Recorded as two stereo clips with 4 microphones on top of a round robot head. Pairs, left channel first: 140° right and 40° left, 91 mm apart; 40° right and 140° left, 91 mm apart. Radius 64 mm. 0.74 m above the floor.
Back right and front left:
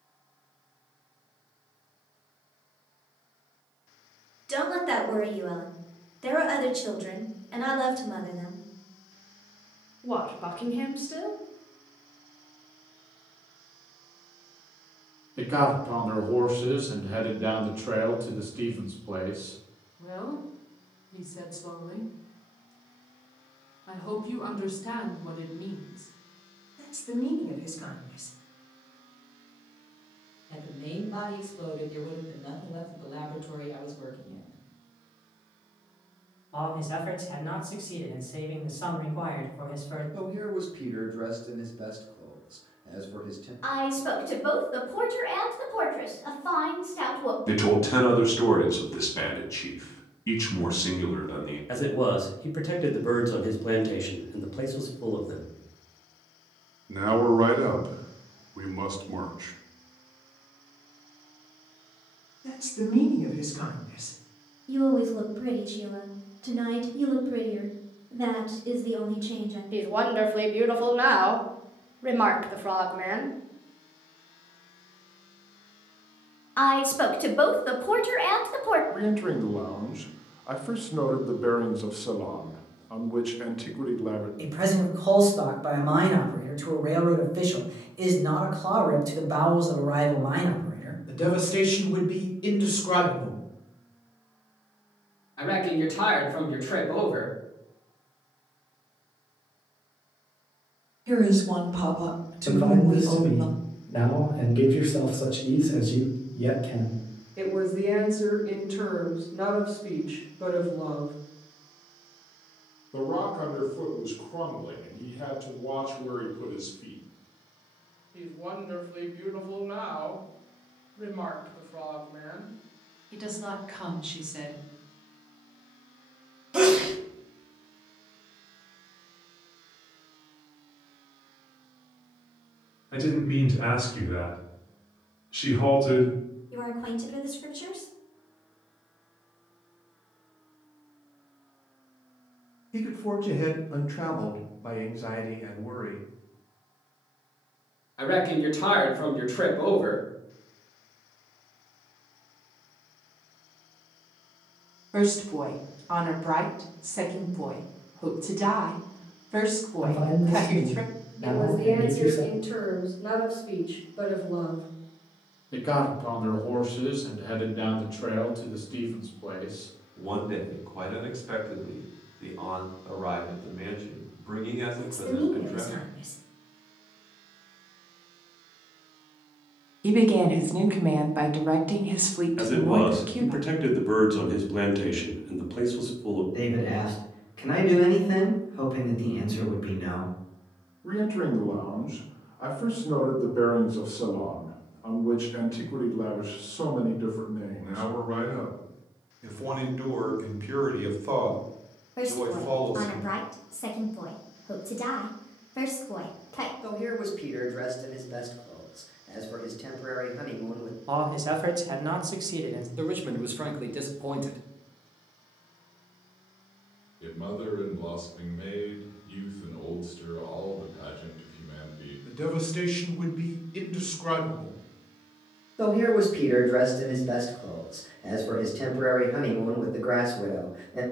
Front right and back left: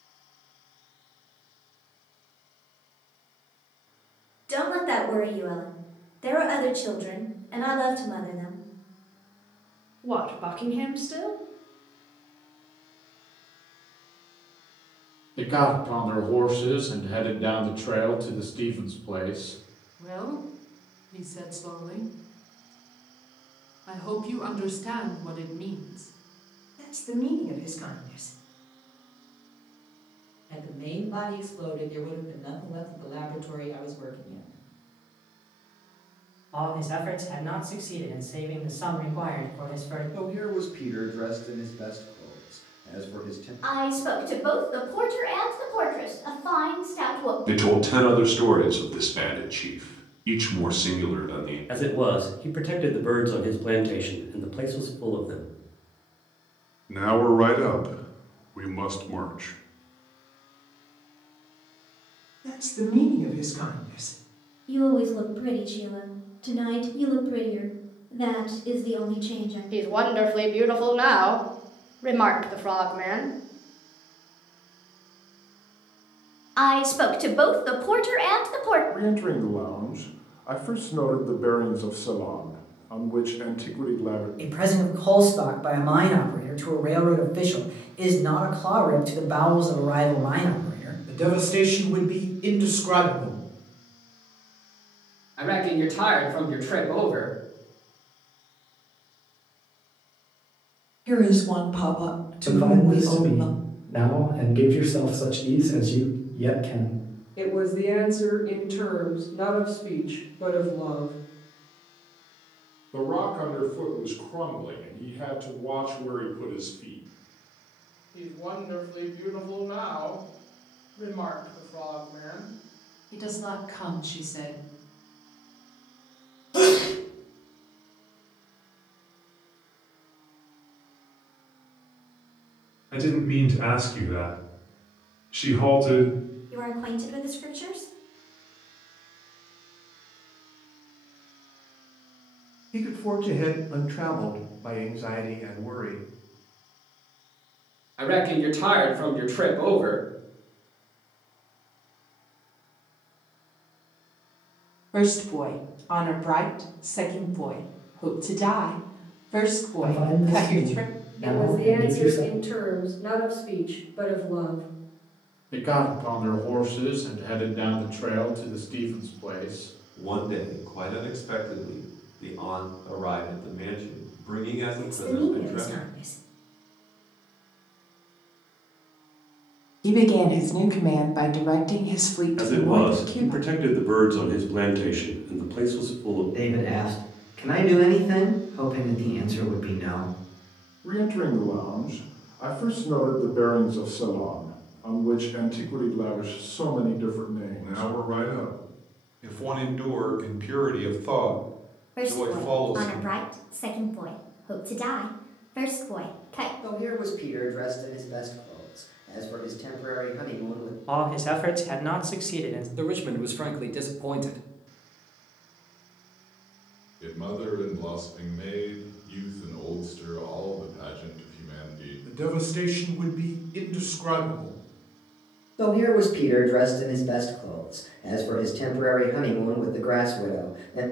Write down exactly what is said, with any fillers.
Don't let that worry you, Ellen. There are other children, and I love to mother them. What, Buckingham still? They got upon their horses and headed down the trail to the Stevens place. Well, he said slowly, I hope you understand what it means. That's the meaning of his kindness. Had the main body exploded, there would have been nothing left of the laboratory I was working in. All his efforts had not succeeded in saving the sum required for his further... Oh, here was Peter dressed in his best clothes. As for his temper... I spoke to both the porter and the portress, a fine, stout woman. They told ten other stories of this bandit chief, each more singular than the... As it was, he protected the birds on his plantation, and the place was full of them. Now we're right up. We must march. That's the meaning of his kindness. You always look pretty, Sheila. Tonight, you look prettier. That is the only change I... He's wonderfully beautiful now, remarked the Frogman. I spoke to both the porter and the port... Re-entering the lounge, I first noted the bearings of Ceylon, on which Antiquity Laboratory... A present of coal stock by a mine operator to a railroad official is not a claw rip to the bowels of a rival mine operator. The devastation would be indescribable. I reckon you're tired from your trip over. Here is one, Papa, to whom we owe them. Now, and give yourself such ease as you yet can. It was the answer in terms, not of speech, but of love. The rock underfoot was crumbling, and he had to watch where he put his feet. He's wonderfully beautiful now, remarked the Frogman. He does not come, she said. I didn't mean to ask you that. She halted. You are acquainted with the scriptures? He could forge ahead untraveled by anxiety and worry. I reckon you're tired from your trip over. First boy, honor bright. Second boy, hope to die. First boy, cut your trip. It was the answer in terms, not of speech, but of love. They got upon their horses and headed down the trail to the Stevens place. One day, quite unexpectedly, the aunt arrived at the mansion, bringing as a present a dress. He began his new command by directing his fleet to the north of Cuba. As it was, he protected the birds on his plantation, and the place was full of... David asked, "Can I do anything?" hoping that the answer would be no. Re-entering the lounge, I first noted the bearings of Ceylon, on which Antiquity lavished so many different names. Now we're right up. If one endure in purity of thought, First joy boy, follows honor him. Bright. Second boy, hope to die. First boy, cut. Oh, here was Peter dressed in his best clothes. As for his temporary honeymoon with... All his efforts had not succeeded in... The Richmond was frankly disappointed. Yet mother and blossoming maid, youth and oldster, all the pageant of humanity. The devastation would be indescribable. Though here was Peter dressed in his best clothes, as for his temporary honeymoon with the grass widow, and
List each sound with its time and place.
4.5 s a woman speaking: 55° right, 1.1 m
10.0 s a woman speaking: 170° right, 0.8 m
15.4 s a man speaking: 20° right, 1.3 m
20.0 s a woman speaking: 130° right, 0.8 m
26.8 s a woman speaking: 115° right, 1.2 m
30.5 s a woman speaking: 110° right, 1.9 m
36.5 s a man speaking: 115° right, 1.8 m
40.1 s a man speaking: 50° left, 1.0 m
43.6 s a woman speaking: 95° right, 0.9 m
47.5 s a man speaking: 170° left, 0.9 m
51.7 s a man speaking: 105° right, 0.7 m
56.9 s a man speaking: 40° left, 0.6 m
62.4 s a woman speaking: 100° right, 1.4 m
64.7 s a woman speaking: 20° right, 1.0 m
69.7 s a woman speaking: 80° left, 0.6 m
76.6 s a woman speaking: 110° right, 0.5 m
78.9 s a man speaking: 50° right, 0.6 m
84.4 s a man speaking: 75° left, 0.7 m
91.1 s a man speaking: 160° right, 1.2 m
95.4 s a man speaking: 105° right, 1.6 m
101.1 s a woman speaking: 30° left, 1.1 m
102.5 s a man speaking: 115° right, 1.4 m
107.4 s a woman speaking: 35° right, 1.2 m
112.9 s a man speaking: 110° right, 0.9 m
118.1 s a woman speaking: 20° right, 1.1 m
123.1 s a woman speaking: 35° right, 0.8 m
126.5 s a sneeze: 40° right, 0.7 m
132.9 s a man speaking: 115° right, 1.8 m
136.5 s a woman speaking: 150° right, 1.3 m
142.7 s a man speaking: 105° right, 0.5 m
148.0 s a man speaking: 170° right, 1.0 m
154.9 s a woman speaking: 25° right, 1.3 m
159.8 s a man speaking: 100° right, 1.9 m
161.2 s a woman speaking: 115° right, 1.6 m
165.5 s a man speaking: 100° right, 1.1 m
170.0 s a man speaking: 40° right, 1.5 m
174.8 s a woman speaking: 100° right, 1.8 m
179.8 s a woman speaking: 20° right, 0.6 m
182.4 s a man speaking: 125° left, 1.0 m
186.3 s a man speaking: 120° right, 1.4 m
190.8 s a man speaking: 90° right, 1.7 m
197.6 s a man speaking: 35° right, 1.6 m
199.2 s a man speaking: 75° left, 0.7 m
202.0 s a woman speaking: 105° right, 0.5 m
206.6 s a man speaking: 55° right, 0.9 m
210.9 s a man speaking: 40° left, 0.5 m
212.8 s a man speaking: 95° left, 0.5 m
217.0 s a man speaking: 120° right, 1.3 m
222.1 s a man speaking: 150° left, 0.8 m
225.6 s a man speaking: 55° right, 1.1 m